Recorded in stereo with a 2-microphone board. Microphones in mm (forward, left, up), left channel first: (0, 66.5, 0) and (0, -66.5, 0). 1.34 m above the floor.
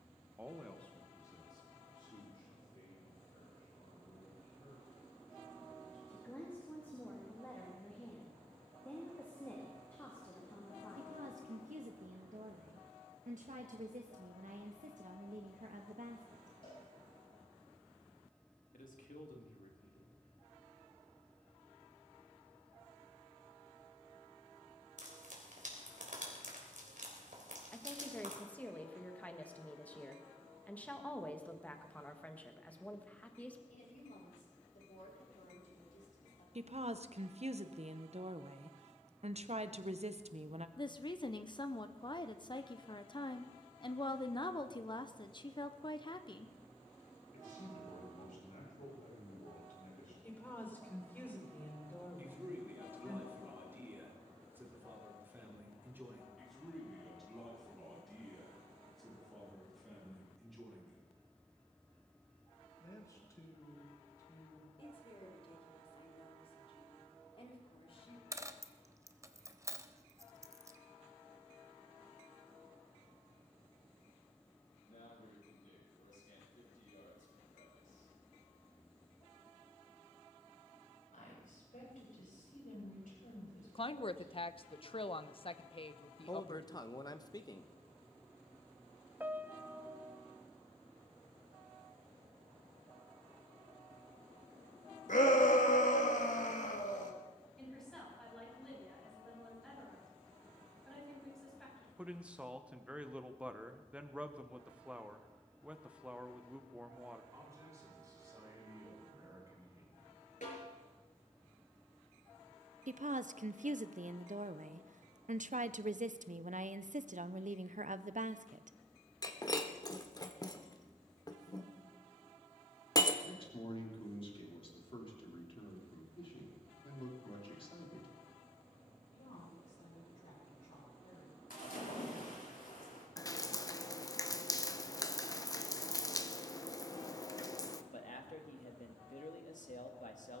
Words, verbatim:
All else represents sewage fading She glanced once more at the letter in her hand, then with a snip tossed it upon the fire. He paused confusedly in the doorway, and tried to resist me when I insisted on relieving her of the basket. It has killed him, he repeated. I thank you very sincerely for your kindness to me this year, and shall always look back upon our friendship as one of the happiest. In a few moments, the board had grown to a distance. He paused confusedly in the doorway, and tried to resist me when I... This reasoning somewhat quieted Psyche for a time, and while the novelty lasted, she felt quite happy. It seemed the most natural way in the world to notice. He paused confusedly in the doorway. It's really a delightful idea, said the father of the family, enjoying it. It's really a delightful idea, said the father of the family, enjoying it. That's too... too... It's very ridiculous, I know, said Julia. And of course, she... Now we're in Nick for a scan fifty yards from the crevice. I expected to see them return. Klindworth attacks the trill on the second page with the Hold your tongue when I'm speaking. In herself, I like Lydia as little as ever. But I think we've suspected. Put in salt and very little butter, then rub them with the flour. Wet the flour with lukewarm water. Objects of the Society of American Heat. He paused confusedly in the doorway, and tried to resist me when I insisted on relieving her of the basket. Next morning, Kulinski was the first to return from fishing and looked much excited. But after he had been bitterly assailed by self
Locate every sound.
0.4 s a man speaking: 15° right (ahead or behind), 1.1 m; by 6.0 s 50° left (ahead or behind), 9 m
6.1 s a woman speaking: 15° left (ahead or behind), 2.5 m
11.0 s a woman speaking: 70° right (ahead or behind), 1.2 m
16.6 s a cowbell: 40° left (ahead or behind), 9.5 m
18.7 s a man speaking: 80° left, 2.5 m
25.0 s frying: 70° right (ahead or behind), 3.5 m
27.7 s a woman speaking: 10° left (ahead or behind), 1.6 m
33.7 s a woman speaking: 75° left (ahead or behind), 7.5 m
36.5 s a woman speaking: 55° right (ahead or behind), 0.9 m
40.8 s a woman speaking: 35° left (ahead or behind), 0.7 m
47.3 s a man speaking: 75° left (ahead or behind), 8 m
50.2 s a woman speaking: 15° left (ahead or behind), 5.5 m
52.2 s a man speaking: 15° right (ahead or behind), 4 m
56.4 s a man speaking: centre (ahead or behind), 8.5 m
62.8 s a man speaking: 25° left (ahead or behind), 1.8 m
64.8 s a woman speaking: 40° left (ahead or behind), 3 m
68.3 s a dropped coin: 25° right (ahead or behind), 0.7 m
74.9 s a man speaking: 80° left, 8 m
81.1 s a woman speaking: 80° left, 9 m
83.8 s a woman speaking: 40° left (ahead or behind), 0.6 m
86.3 s a man speaking: 30° left (ahead or behind), 0.9 m
89.2 s a piano: 15° right (ahead or behind), 0.6 m
95.1 s a shout: 70° left (ahead or behind), 2.5 m
97.6 s a woman speaking: 5° left (ahead or behind), 9.5 m
102.0 s a man speaking: 10° right (ahead or behind), 1.2 m
107.3 s a man speaking: 25° right (ahead or behind), 8.5 m
110.4 s a snare drum: 70° left (ahead or behind), 7.5 m
112.9 s a woman speaking: 70° right (ahead or behind), 0.6 m
119.2 s breaking glass: 30° left (ahead or behind), 1.1 m
123.2 s a man speaking: 40° left (ahead or behind), 3.5 m
129.1 s a woman speaking: 75° left (ahead or behind), 6 m
131.5 s a splash: 85° left, 4 m
133.2 s dripping: 25° left (ahead or behind), 0.6 m
137.9 s a man speaking: 70° left (ahead or behind), 1.8 m